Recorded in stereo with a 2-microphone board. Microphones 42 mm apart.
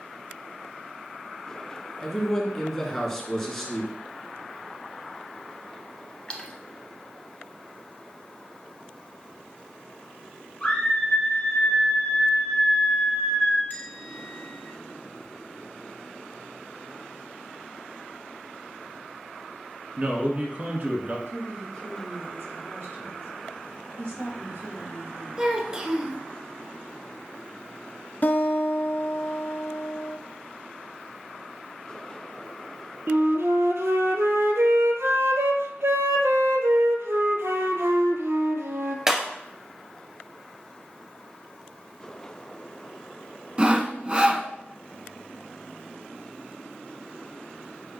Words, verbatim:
Everyone in the house was asleep. No, he claimed to abduct her. He's not in the Philippines.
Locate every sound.
2.0 s a man speaking: 10° left (ahead or behind), 2 m
6.3 s a splash: 25° left (ahead or behind), 1.1 m
10.6 s a scream: 15° left (ahead or behind), 2.5 m
13.7 s a bell: 40° left (ahead or behind), 1.9 m
20.0 s a man speaking: 35° right (ahead or behind), 1.6 m
21.3 s a woman speaking: 65° right (ahead or behind), 3.5 m
25.4 s a child speaking: 20° right (ahead or behind), 1.4 m
28.2 s a guitar: 45° left (ahead or behind), 0.8 m
33.1 s a flute: 80° right, 0.8 m
39.1 s breaking glass: 10° right (ahead or behind), 1.3 m
43.6 s sawing: 25° right (ahead or behind), 0.6 m